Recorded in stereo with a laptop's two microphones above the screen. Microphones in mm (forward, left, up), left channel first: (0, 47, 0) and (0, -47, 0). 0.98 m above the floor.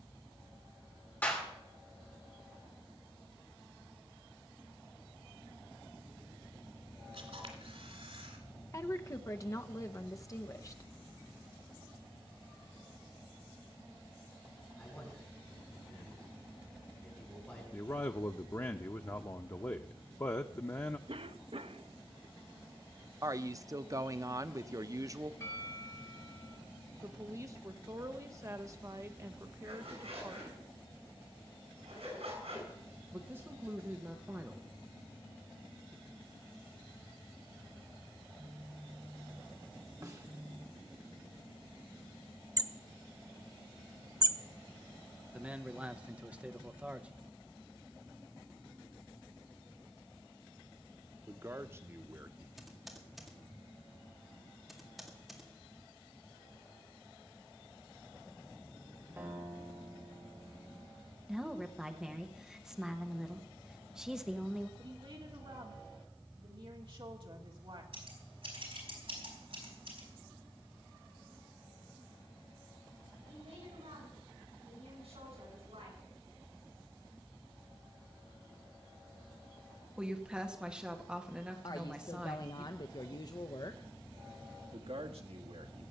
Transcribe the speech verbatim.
Edward Cooper did not live undistinguished. The arrival of the brandy was not long delayed, but the man... Are you still going on with your usual? The police were thoroughly satisfied and prepared to depart. But this conclusion is not final. The man relapsed into a state of lethargy. The guards knew where he... No, replied Mary, smiling a little. She's the only... He laid it around him, the nearing shoulder of his wife. He laid it around him, the nearing shoulder of his wife. Well, you've passed my shop often enough to Are know my sign. Are you still going on with your usual work? The guards knew where he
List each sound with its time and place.
1.2 s a clap: 20° left (ahead or behind), 3 m
7.1 s a camera shutter: 75° right (ahead or behind), 2.5 m
8.7 s a woman speaking: 30° left (ahead or behind), 0.8 m
14.8 s a man speaking: 15° left (ahead or behind), 6.5 m
17.7 s a man speaking: 30° left (ahead or behind), 0.6 m
21.1 s a cough: 65° right (ahead or behind), 0.6 m
23.2 s a woman speaking: 35° right (ahead or behind), 0.6 m
25.4 s a bell: 35° left (ahead or behind), 5 m
27.0 s a woman speaking: 30° right (ahead or behind), 0.8 m
29.7 s a zipper: 80° right, 7 m
33.1 s a man speaking: 20° right (ahead or behind), 0.9 m
38.2 s a phone buzzing: 20° right (ahead or behind), 1.1 m
40.0 s a snare drum: 35° right (ahead or behind), 1.3 m
42.6 s hammering: 40° right (ahead or behind), 0.8 m
45.3 s a man speaking: 15° right (ahead or behind), 0.6 m
51.3 s a man speaking: 25° right (ahead or behind), 0.8 m
52.6 s typing on a keyboard: centre (ahead or behind), 1.9 m
59.2 s a guitar: 25° right (ahead or behind), 2.5 m
61.3 s a woman speaking: 5° right (ahead or behind), 1.0 m
64.8 s a woman speaking: 55° right (ahead or behind), 2.5 m
67.9 s scissors: 65° right (ahead or behind), 4.5 m
73.2 s a woman speaking: 75° right (ahead or behind), 10 m
80.0 s a woman speaking: 10° right (ahead or behind), 1.0 m
81.6 s a woman speaking: 40° left (ahead or behind), 0.6 m
84.7 s a man speaking: 70° right (ahead or behind), 1.5 m